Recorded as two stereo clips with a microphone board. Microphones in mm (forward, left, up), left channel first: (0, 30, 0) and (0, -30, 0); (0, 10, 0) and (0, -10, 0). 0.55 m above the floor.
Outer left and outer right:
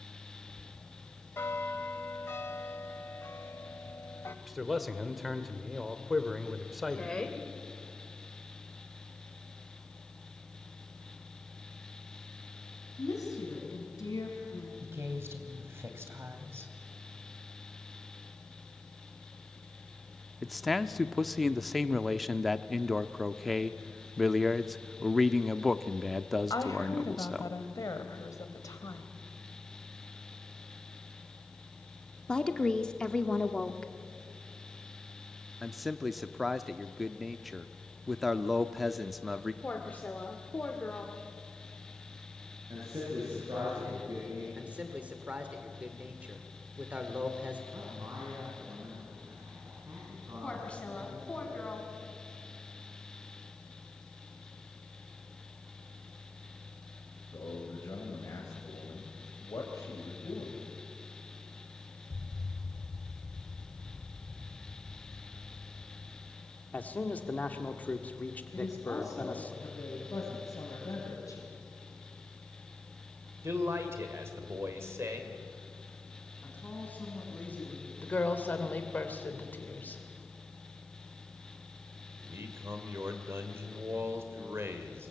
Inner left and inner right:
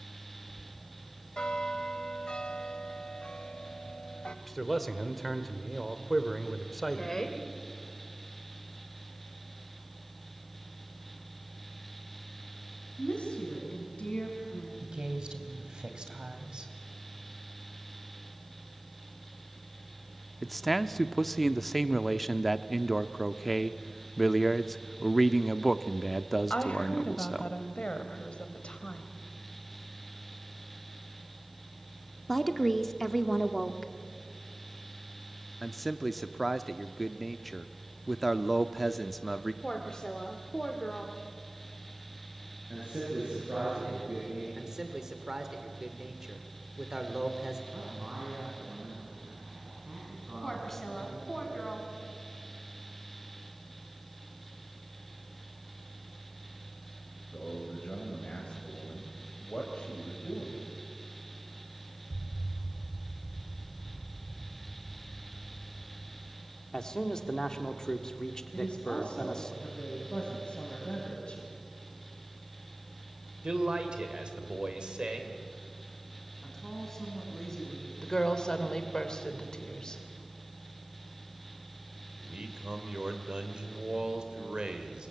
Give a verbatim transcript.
Mister Lessingham turned to me, all quivering with excitement. Okay. Monsieur, dear Prue. He gazed at me with fixed eyes. It stands to pussy in the same relation that indoor croquet, billiards, or reading a book in bed does to I our noble self. I heard about that affair of hers at the time. By degrees, everyone awoke. I'm simply surprised at your good nature. With our low peasants, Maverick. Poor Priscilla, poor girl. I'm simply surprised at your good nature. I'm simply surprised at your good nature. With our low peasants. Poor Priscilla, poor girl. So the gentleman asked the woman what she was doing. As soon as the national troops reached Vicksburg, an ass- a very pleasant summer beverage. Delighted, as the boys say. A tall, somewhat lazy... The girl suddenly burst into tears. We come your dungeon walls to raise.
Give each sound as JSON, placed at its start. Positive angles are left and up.
{"t": 0.5, "sound": "a bell", "side_deg": 45, "distance_m": 1.2}
{"t": 4.5, "sound": "a man speaking", "side_deg": 0, "distance_m": 1.5}
{"t": 6.9, "sound": "a woman speaking", "side_deg": 15, "distance_m": 2.5}
{"t": 13.0, "sound": "a woman speaking", "side_deg": 75, "distance_m": 5.0}
{"t": 14.8, "sound": "a woman speaking", "side_deg": -45, "distance_m": 2.5}
{"t": 20.4, "sound": "a man speaking", "side_deg": 0, "distance_m": 0.7}
{"t": 26.5, "sound": "a woman speaking", "side_deg": 75, "distance_m": 2.0}
{"t": 32.3, "sound": "a woman speaking", "side_deg": 15, "distance_m": 1.2}
{"t": 35.6, "sound": "a man speaking", "side_deg": 0, "distance_m": 0.6}
{"t": 39.6, "sound": "a woman speaking", "side_deg": 30, "distance_m": 1.6}
{"t": 42.7, "sound": "a man speaking", "side_deg": -75, "distance_m": 8.0}
{"t": 44.6, "sound": "a man speaking", "side_deg": -20, "distance_m": 2.0}
{"t": 47.7, "sound": "a man speaking", "side_deg": -60, "distance_m": 6.5}
{"t": 50.4, "sound": "a woman speaking", "side_deg": 20, "distance_m": 4.5}
{"t": 57.3, "sound": "a man speaking", "side_deg": 70, "distance_m": 3.5}
{"t": 62.1, "sound": "an explosion", "side_deg": 60, "distance_m": 1.8}
{"t": 66.7, "sound": "a man speaking", "side_deg": 30, "distance_m": 1.5}
{"t": 68.5, "sound": "a woman speaking", "side_deg": 65, "distance_m": 4.0}
{"t": 73.4, "sound": "a man speaking", "side_deg": -45, "distance_m": 2.5}
{"t": 76.4, "sound": "a woman speaking", "side_deg": 25, "distance_m": 5.5}
{"t": 78.0, "sound": "a woman speaking", "side_deg": 30, "distance_m": 2.5}
{"t": 82.2, "sound": "a man speaking", "side_deg": -45, "distance_m": 2.5}